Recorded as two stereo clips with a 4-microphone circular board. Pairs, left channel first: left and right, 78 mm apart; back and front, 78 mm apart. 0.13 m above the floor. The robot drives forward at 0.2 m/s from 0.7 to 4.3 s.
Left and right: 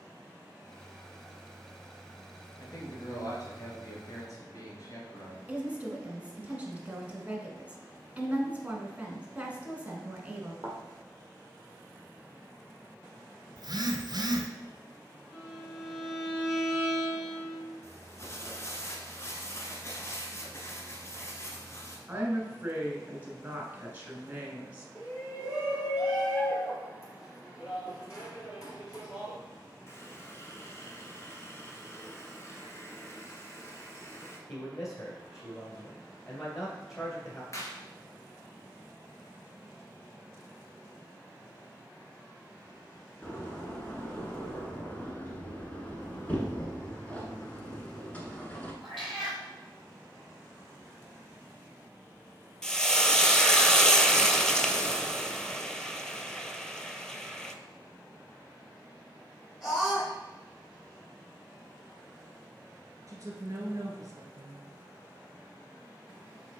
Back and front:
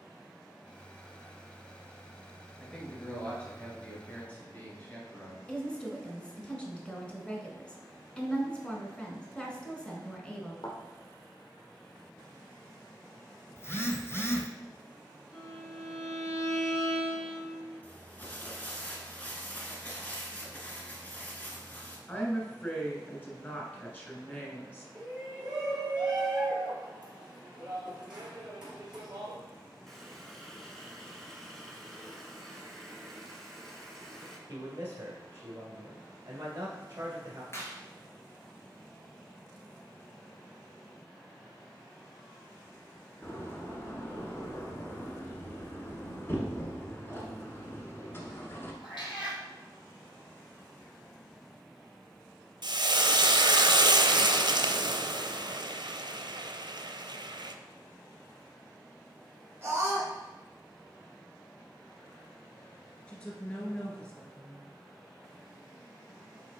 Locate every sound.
2.6 s a man speaking: 105° left, 2.5 m; by 5.4 s 115° left, 2.5 m
5.5 s a woman speaking: 130° right, 1.1 m
10.6 s a thud: 165° right, 2 m
13.6 s a phone buzzing: 120° right, 0.7 m
15.3 s a violin: 170° right, 2 m
17.8 s crumpling: 120° left, 1.2 m
22.1 s a woman speaking: 140° right, 1.5 m
24.9 s a shout: 75° left, 2.5 m
29.9 s a running tap: 95° left, 1.1 m
34.5 s a man speaking: 55° left, 2 m
37.5 s a clap: 130° left, 1.7 m
43.2 s a door slam: 145° left, 1.2 m
48.8 s a cat meowing: straight behind, 1.8 m
52.6 s frying: 10° left, 0.6 m
59.6 s a scream: 15° left, 1.5 m
63.1 s a woman speaking: 120° right, 1.7 m